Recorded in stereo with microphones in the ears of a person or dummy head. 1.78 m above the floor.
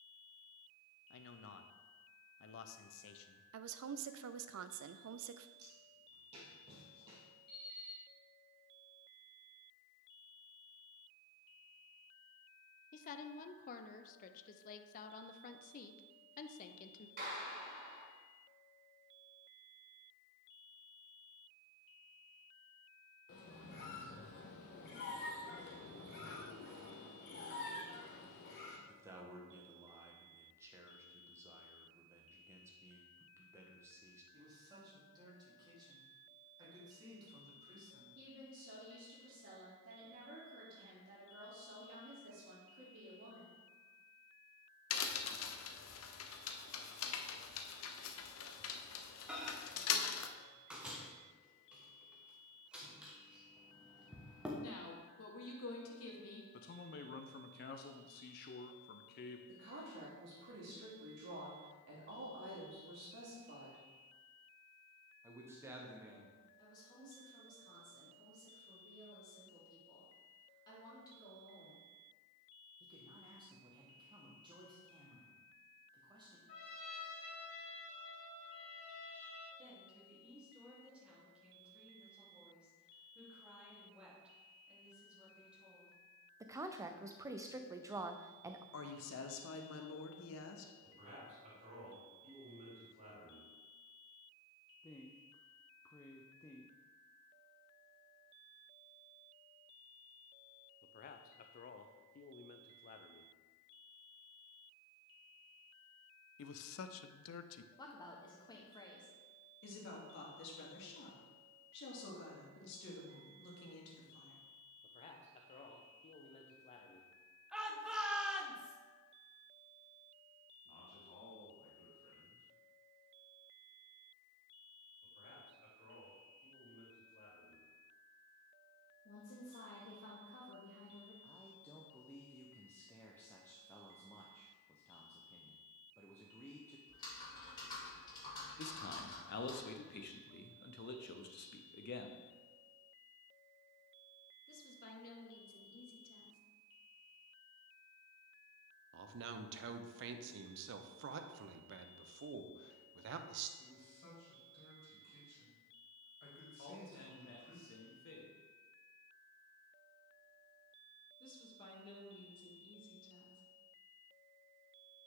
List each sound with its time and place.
1.1 s a man speaking: 65° left (ahead or behind), 0.8 m
3.5 s a woman speaking: 75° right (ahead or behind), 0.5 m
5.6 s footsteps: 50° right (ahead or behind), 3 m; by 7.2 s 10° right (ahead or behind), 3 m
7.5 s an alarm clock: 20° left (ahead or behind), 1.2 m
12.9 s a woman speaking: 45° left (ahead or behind), 0.7 m
17.2 s a clap: 45° right (ahead or behind), 4 m
23.3 s a squeak: 45° left (ahead or behind), 1.0 m
28.9 s a man speaking: 10° right (ahead or behind), 1.4 m
34.3 s a man speaking: 15° right (ahead or behind), 4 m
38.1 s a woman speaking: 45° right (ahead or behind), 3 m
44.9 s a crack: 85° left, 0.9 m
49.3 s a microwave: 5° right (ahead or behind), 1.3 m
54.6 s a woman speaking: 75° left (ahead or behind), 1.6 m
56.5 s a man speaking: 40° left (ahead or behind), 0.8 m
59.5 s a woman speaking: 55° right (ahead or behind), 2.5 m
65.2 s a man speaking: 10° right (ahead or behind), 1.3 m
66.6 s a woman speaking: 20° left (ahead or behind), 4 m
72.8 s a man speaking: 20° right (ahead or behind), 1.7 m
76.5 s a trumpet: 40° left (ahead or behind), 4 m
79.6 s a woman speaking: centre (ahead or behind), 3.5 m
86.4 s a woman speaking: 15° right (ahead or behind), 0.6 m
88.7 s a woman speaking: 75° left (ahead or behind), 1.2 m
90.8 s a man speaking: 40° right (ahead or behind), 4 m
94.8 s a woman speaking: 10° left (ahead or behind), 0.5 m
100.8 s a man speaking: 35° left (ahead or behind), 0.7 m
106.4 s a man speaking: 80° left, 0.6 m
107.8 s a woman speaking: 15° left (ahead or behind), 1.4 m
109.6 s a woman speaking: 65° left (ahead or behind), 2.5 m
114.8 s a man speaking: 25° left (ahead or behind), 0.9 m
117.5 s a shout: centre (ahead or behind), 1.5 m
120.7 s a man speaking: 25° left (ahead or behind), 3.5 m
125.0 s a man speaking: 50° left (ahead or behind), 3.5 m
129.1 s a woman speaking: 45° left (ahead or behind), 1.5 m
131.2 s a man speaking: 10° left (ahead or behind), 0.9 m
136.9 s typing on a keyboard: 25° left (ahead or behind), 4 m
138.6 s a man speaking: 50° left (ahead or behind), 0.8 m
144.5 s a woman speaking: 50° left (ahead or behind), 1.8 m
148.9 s a man speaking: 60° right (ahead or behind), 0.8 m
153.6 s a man speaking: 50° left (ahead or behind), 3.5 m
156.6 s a man speaking: 70° left (ahead or behind), 1.6 m
161.2 s a woman speaking: 25° left (ahead or behind), 3 m